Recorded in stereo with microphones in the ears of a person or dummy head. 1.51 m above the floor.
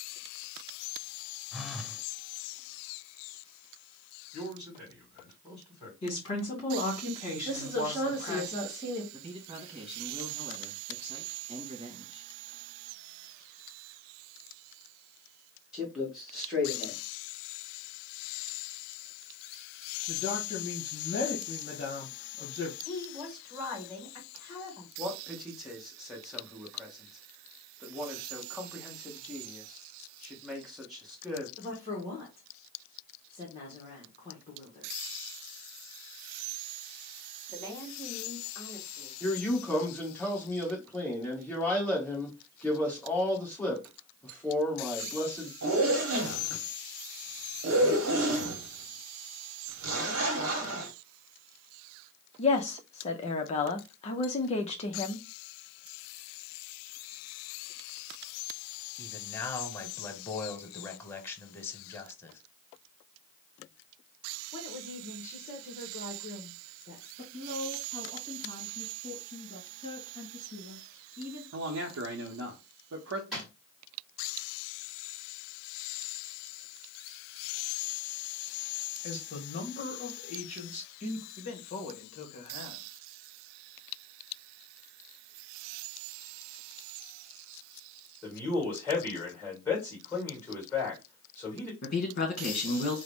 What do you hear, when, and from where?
1.5 s a phone buzzing: centre (ahead or behind), 0.7 m
4.3 s a man speaking: 5° left (ahead or behind), 2.5 m
6.0 s a woman speaking: 30° left (ahead or behind), 2.5 m
7.5 s a woman speaking: 15° left (ahead or behind), 1.3 m
9.1 s a man speaking: 25° right (ahead or behind), 1.4 m
15.7 s a man speaking: centre (ahead or behind), 1.3 m
20.1 s a woman speaking: 35° left (ahead or behind), 1.3 m
22.9 s a woman speaking: 10° left (ahead or behind), 2.5 m
25.0 s a man speaking: centre (ahead or behind), 1.0 m
31.6 s a woman speaking: 30° left (ahead or behind), 0.9 m
37.5 s a woman speaking: 15° left (ahead or behind), 1.3 m
39.2 s a man speaking: 10° left (ahead or behind), 1.6 m
45.6 s a zipper: 75° right (ahead or behind), 0.9 m
52.4 s a woman speaking: 35° left (ahead or behind), 0.6 m
59.0 s a man speaking: 10° left (ahead or behind), 0.8 m
64.5 s a woman speaking: 40° left (ahead or behind), 0.9 m
67.2 s a woman speaking: 35° left (ahead or behind), 2 m
71.5 s a man speaking: 70° right (ahead or behind), 0.7 m
73.3 s a drawer: centre (ahead or behind), 2.5 m
79.0 s a man speaking: 35° left (ahead or behind), 1.3 m
81.4 s a man speaking: 40° left (ahead or behind), 1.0 m
88.2 s a man speaking: 10° left (ahead or behind), 2.5 m
91.8 s a man speaking: 50° left (ahead or behind), 1.2 m